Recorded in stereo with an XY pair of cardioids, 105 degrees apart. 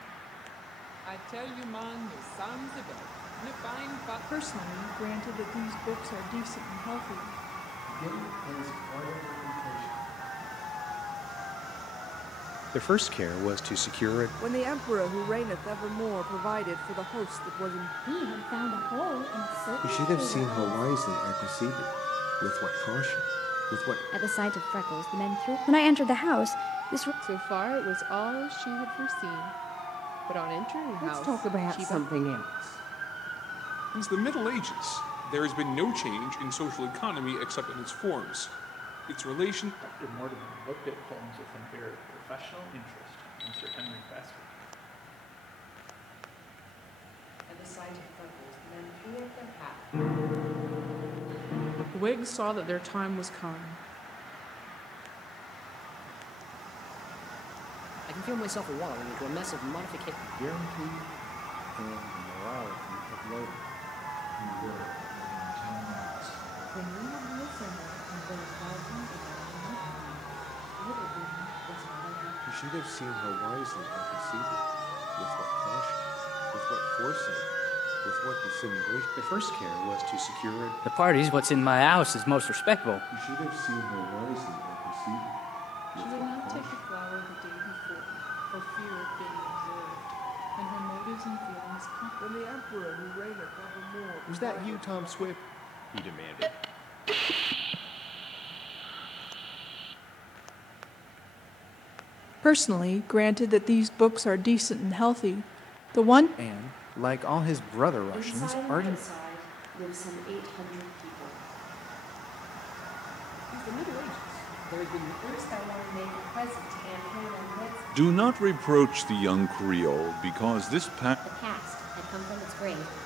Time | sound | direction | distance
1.1 | a woman speaking | 10° right | 3 m
4.3 | a woman speaking | 50° left | 1.9 m
7.9 | a man speaking | 40° left | 7.5 m
12.7 | a man speaking | 70° left | 0.5 m
14.4 | a woman speaking | 25° right | 0.5 m
18.1 | a woman speaking | 10° left | 2 m
19.8 | a man speaking | 50° left | 1.2 m
24.1 | a woman speaking | 15° left | 0.9 m
25.7 | a woman speaking | 10° left | 0.5 m
27.2 | a woman speaking | 65° right | 0.7 m
31.0 | a man speaking | 45° right | 0.9 m
33.9 | a man speaking | 45° left | 1.3 m
39.8 | a man speaking | straight ahead | 5 m
43.4 | an alarm clock | 25° left | 6 m
47.5 | a woman speaking | 50° left | 6.5 m
49.9 | a piano | 45° left | 3 m
51.9 | a woman speaking | 15° right | 1.8 m
58.1 | a man speaking | 15° left | 1.8 m
60.2 | a man speaking | 10° right | 2 m
64.4 | a man speaking | 70° right | 9 m
66.7 | a woman speaking | 25° right | 3 m
72.5 | a man speaking | straight ahead | 1.7 m
79.2 | a man speaking | 25° right | 3 m
80.8 | a man speaking | 60° left | 0.7 m
83.1 | a man speaking | 50° right | 3.5 m
86.0 | a woman speaking | 60° left | 2.5 m
92.2 | a woman speaking | 15° right | 2 m
94.3 | a man speaking | 40° left | 1.0 m
96.0 | a hiss | 35° right | 1.2 m
102.4 | a woman speaking | 15° left | 0.6 m
106.4 | a man speaking | 45° left | 0.8 m
108.1 | a woman speaking | 55° right | 5 m
113.5 | a man speaking | 65° left | 1.9 m
115.2 | a woman speaking | 40° left | 9 m
117.9 | a man speaking | 40° right | 0.7 m
121.2 | a woman speaking | 65° right | 3.5 m